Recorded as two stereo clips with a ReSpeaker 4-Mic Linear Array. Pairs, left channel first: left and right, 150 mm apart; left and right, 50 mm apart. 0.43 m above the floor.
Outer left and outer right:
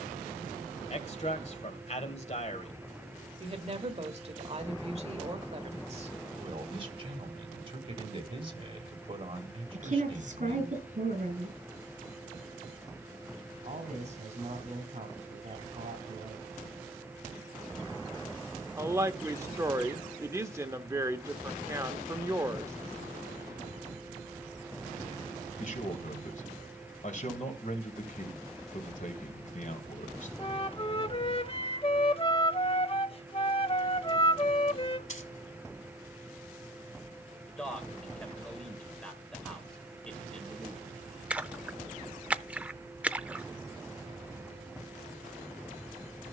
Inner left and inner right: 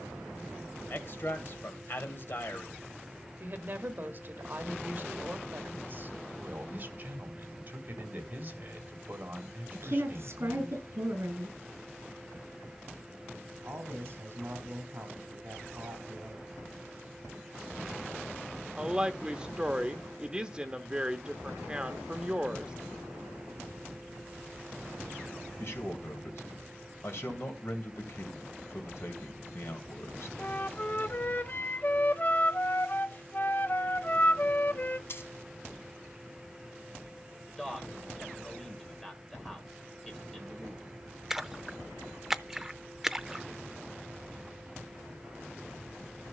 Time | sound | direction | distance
0.9 | a man speaking | 50° left (ahead or behind) | 1.7 m
3.4 | a woman speaking | 45° right (ahead or behind) | 1.3 m
6.4 | a man speaking | 40° right (ahead or behind) | 2.5 m
9.7 | a woman speaking | 55° right (ahead or behind) | 4 m
13.6 | a man speaking | 55° right (ahead or behind) | 3 m
18.8 | a woman speaking | 20° right (ahead or behind) | 0.9 m
25.6 | a man speaking | 60° left (ahead or behind) | 2.5 m
30.4 | a flute | 40° left (ahead or behind) | 0.5 m
35.1 | a dropped coin | 55° left (ahead or behind) | 1.1 m
37.5 | a man speaking | 5° left (ahead or behind) | 2 m
41.3 | a splash | 10° right (ahead or behind) | 0.5 m